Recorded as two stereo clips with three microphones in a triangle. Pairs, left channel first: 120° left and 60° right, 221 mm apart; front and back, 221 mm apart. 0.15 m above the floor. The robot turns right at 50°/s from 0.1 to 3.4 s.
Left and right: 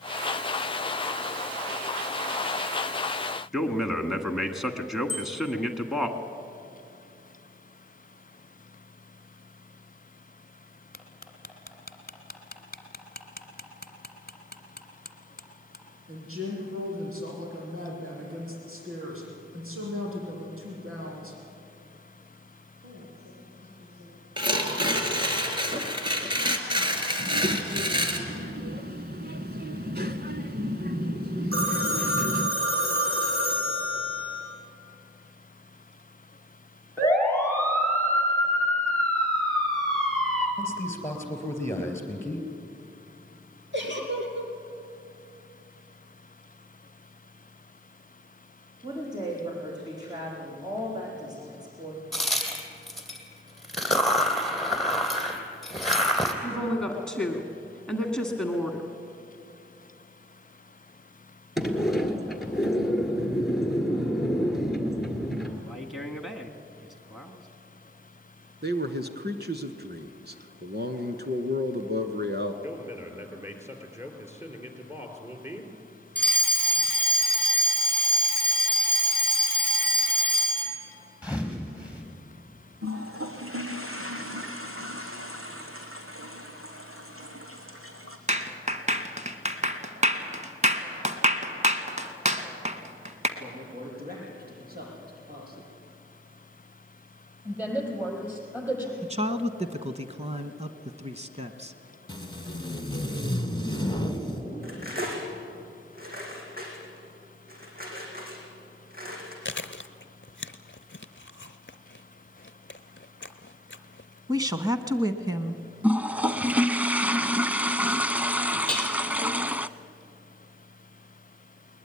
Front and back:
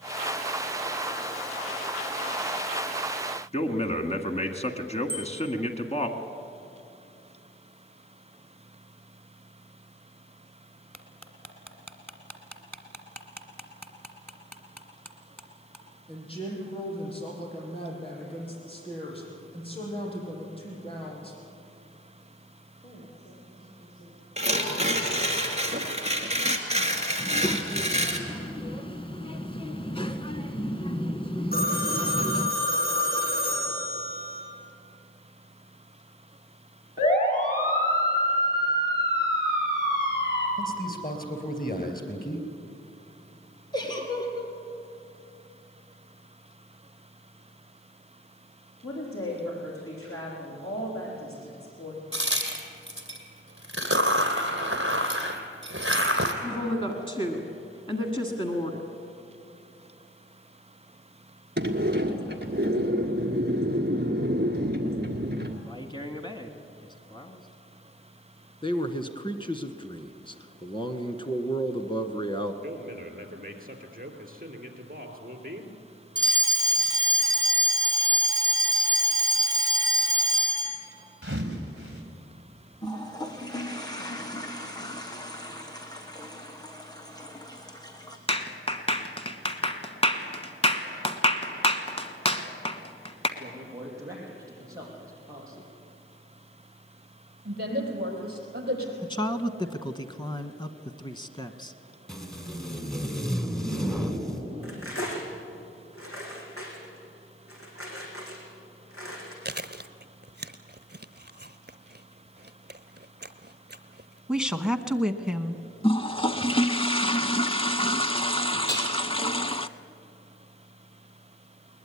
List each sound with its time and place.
3.5 s a man speaking: 25° left, 1.6 m
5.1 s a bicycle bell: 65° right, 6.5 m
10.9 s cutlery clinking: 80° left, 1.5 m
16.1 s a woman speaking: 65° right, 7 m
22.8 s a woman speaking: 60° right, 8 m
24.4 s tearing paper: 125° right, 2.5 m
27.2 s a child speaking: 60° right, 1.1 m
31.5 s a phone ringing: 45° right, 6 m
37.0 s a siren: 45° left, 3.5 m; by 40.5 s 30° left, 5 m
40.6 s a man speaking: 40° left, 3.5 m
43.7 s a giggle: 70° right, 3 m
48.8 s a woman speaking: 10° left, 9 m
52.1 s a crack: 150° right, 2.5 m
56.4 s a woman speaking: 35° left, 1.6 m
61.6 s a sliding door: 150° right, 1.7 m
65.7 s a man speaking: 30° left, 1.4 m
68.6 s a man speaking: 60° right, 1.5 m
72.6 s a man speaking: 135° right, 3 m
76.2 s a fire alarm: 170° right, 2.0 m
81.2 s a thud: 145° right, 4.5 m
82.8 s a toilet flushing: 75° right, 2.5 m
88.3 s a clap: 40° right, 1.3 m
93.4 s a man speaking: 105° right, 7 m
97.5 s a woman speaking: 140° right, 5 m
99.0 s a man speaking: 50° right, 1.1 m
102.1 s tape being pulled: 85° left, 1.6 m
104.6 s cutlery clinking: 15° right, 5 m
109.5 s chewing: 145° left, 0.8 m
114.3 s a woman speaking: 100° right, 1.1 m
115.8 s a toilet flushing: 15° left, 0.6 m
118.7 s dishes clattering: 35° left, 3 m